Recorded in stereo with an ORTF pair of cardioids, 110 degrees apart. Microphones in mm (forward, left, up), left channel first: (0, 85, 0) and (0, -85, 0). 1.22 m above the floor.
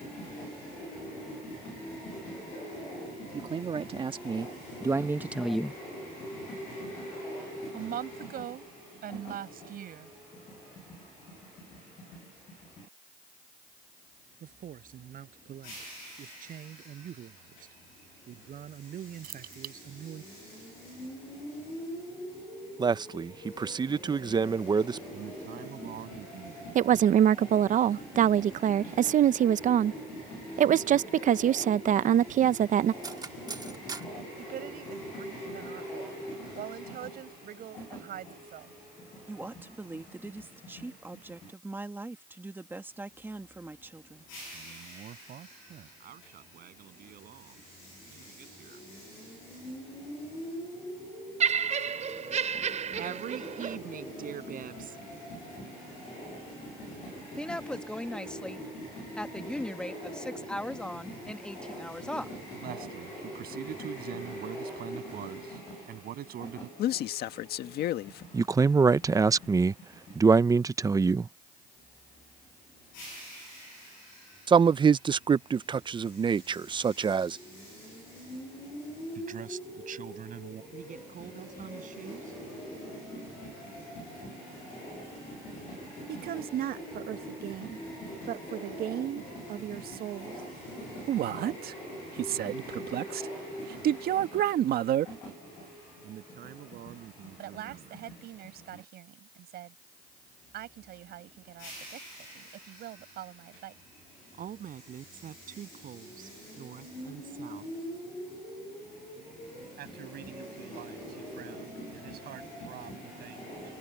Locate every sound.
3.3 s a man speaking: 35° right; by 5.8 s 10° left
7.7 s a woman speaking: 60° right
14.4 s a man speaking: 55° right
19.2 s keys jangling: 65° right
22.8 s a man speaking: 25° right
25.1 s a man speaking: 65° right
26.8 s a woman speaking: 50° right
33.0 s cutlery clinking: 25° right
34.4 s a woman speaking: 60° right
39.3 s a woman speaking: 10° right
44.5 s a man speaking: 55° right
46.0 s a man speaking: 60° right
51.4 s laughter: 45° right
53.0 s a woman speaking: 55° right
57.4 s a woman speaking: 5° left
62.6 s a man speaking: 65° right
66.8 s a man speaking: 70° left
68.3 s a man speaking: 20° right
74.5 s a man speaking: 30° right
79.2 s a man speaking: 50° right
80.7 s a man speaking: 50° right
86.1 s a woman speaking: 65° right
91.1 s a man speaking: 65° right
96.0 s a man speaking: 65° right
97.4 s a woman speaking: 70° right
104.3 s a woman speaking: 55° right
109.8 s a man speaking: 70° right